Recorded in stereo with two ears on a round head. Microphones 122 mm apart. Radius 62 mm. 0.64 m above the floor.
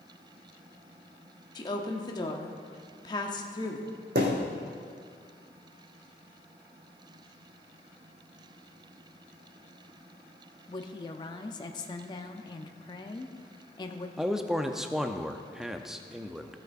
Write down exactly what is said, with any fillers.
She opened the door, passed through. Would he arise at sundown and pray? And would I was born at Swanmoor, Hants, England.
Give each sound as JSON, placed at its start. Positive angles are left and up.
{"t": 1.6, "sound": "a woman speaking", "side_deg": 30, "distance_m": 1.0}
{"t": 4.2, "sound": "a thud", "side_deg": -75, "distance_m": 2.5}
{"t": 10.7, "sound": "a woman speaking", "side_deg": 30, "distance_m": 0.7}
{"t": 14.2, "sound": "a man speaking", "side_deg": -5, "distance_m": 0.5}